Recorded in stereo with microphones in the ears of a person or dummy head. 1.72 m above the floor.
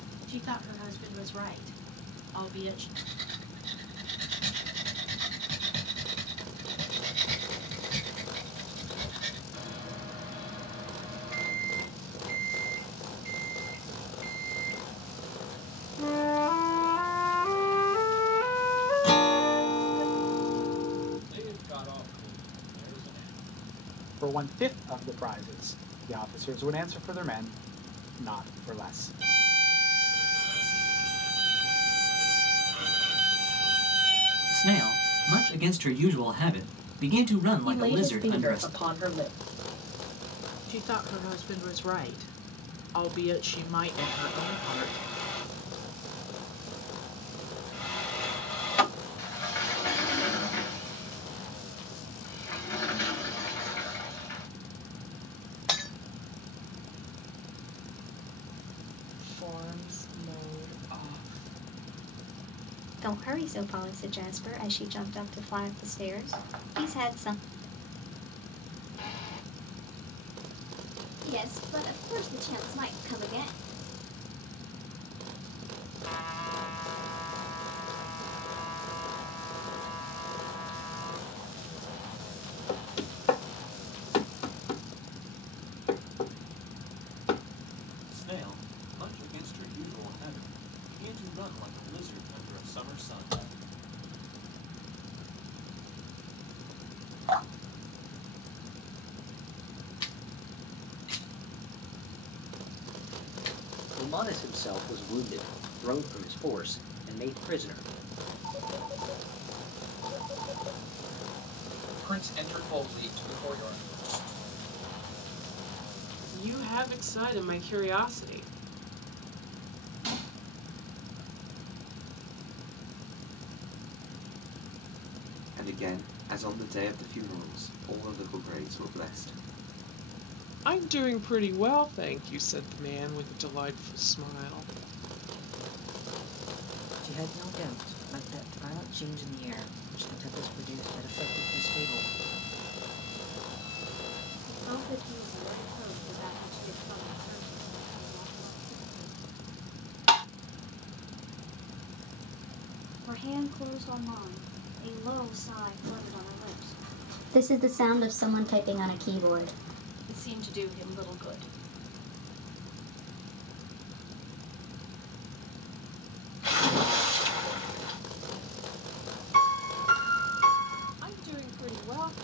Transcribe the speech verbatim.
She thought her husband was right, albeit For one-fifth of the prizes, the officers would answer for their men, not for less. Snail, much against her usual habit, began to run like a lizard under a... upon her lip. She thought her husband was right, albeit she might in her own heart. Forms mode off. Don't hurry so, Polly, said Jasper as she jumped up to fly up the stairs. He's had some... Yes, but of course the chance might come again. Snail, much against her usual habit, began to run like a lizard under a summer sun. Romanus himself was wounded, thrown from his horse, and made prisoner. The prince entered boldly into the courtyard. You have excited my curiosity. And again, as on the day of the funerals, all the little graves were blessed. I'm doing pretty well, thank you, said the man with a delightful smile. She had no doubt, like that violent change in the air which the tempest produced had affected Miss Fable. Both of these were enclosed for that which they had thought uncertain, and walked on tiptoe. Her hand closed on mine. A low sigh fluttered on her lips. This is the sound of someone typing on a keyboard. It seemed to do him little good. I'm doing pretty well.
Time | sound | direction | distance
0.3 | a woman speaking | 55° right (ahead or behind) | 0.9 m
3.0 | breathing | 40° right (ahead or behind) | 1.5 m
9.5 | a microwave | 15° right (ahead or behind) | 2 m
16.0 | a flute | 20° left (ahead or behind) | 0.6 m
19.0 | a guitar | 35° left (ahead or behind) | 0.5 m
21.3 | a man speaking | 30° right (ahead or behind) | 2 m
24.2 | a man speaking | 10° right (ahead or behind) | 0.6 m
29.2 | a violin | 35° right (ahead or behind) | 0.5 m
34.5 | a man speaking | 40° right (ahead or behind) | 1.7 m
37.6 | a woman speaking | 15° right (ahead or behind) | 1.3 m
40.7 | a woman speaking | 65° left (ahead or behind) | 0.6 m
44.0 | a drawer | 10° left (ahead or behind) | 1.6 m
49.2 | a sliding door | 20° left (ahead or behind) | 2 m
55.7 | breaking glass | centre (ahead or behind) | 1.1 m
59.2 | a woman speaking | 30° right (ahead or behind) | 1.8 m
63.0 | a woman speaking | 5° left (ahead or behind) | 1.3 m
66.3 | knocking | 60° right (ahead or behind) | 0.5 m
69.0 | a drawer | 30° left (ahead or behind) | 1.2 m
71.2 | a woman speaking | 45° right (ahead or behind) | 1.2 m
76.0 | a trumpet | 5° left (ahead or behind) | 1.9 m
82.7 | knocking | 30° left (ahead or behind) | 0.9 m
88.1 | a man speaking | 30° right (ahead or behind) | 2.0 m
93.3 | a thud | 15° right (ahead or behind) | 1.4 m
97.3 | dripping | 25° right (ahead or behind) | 0.9 m
100.0 | a camera shutter | 30° left (ahead or behind) | 1.3 m
104.0 | a man speaking | 15° left (ahead or behind) | 0.7 m
108.4 | a phone ringing | 25° left (ahead or behind) | 1.5 m
111.9 | a man speaking | 30° right (ahead or behind) | 2 m
114.0 | a dropped coin | 15° left (ahead or behind) | 1.4 m
116.3 | a woman speaking | 90° right | 1.0 m
120.0 | a gunshot | 40° right (ahead or behind) | 1.0 m
125.6 | a man speaking | 25° right (ahead or behind) | 1.4 m
130.7 | a woman speaking | 50° left (ahead or behind) | 0.5 m
137.0 | a man speaking | 10° left (ahead or behind) | 0.5 m
141.1 | a violin | 35° left (ahead or behind) | 0.8 m
144.5 | a woman speaking | 35° right (ahead or behind) | 1.3 m
150.1 | tapping | 35° right (ahead or behind) | 0.6 m
153.1 | a woman speaking | 20° right (ahead or behind) | 1.6 m
155.8 | typing on a keyboard | 60° right (ahead or behind) | 0.7 m
160.1 | a woman speaking | 10° left (ahead or behind) | 1.9 m
166.4 | a splash | 15° right (ahead or behind) | 2.5 m
169.3 | a piano | 40° right (ahead or behind) | 1.8 m
171.0 | a woman speaking | 20° right (ahead or behind) | 0.6 m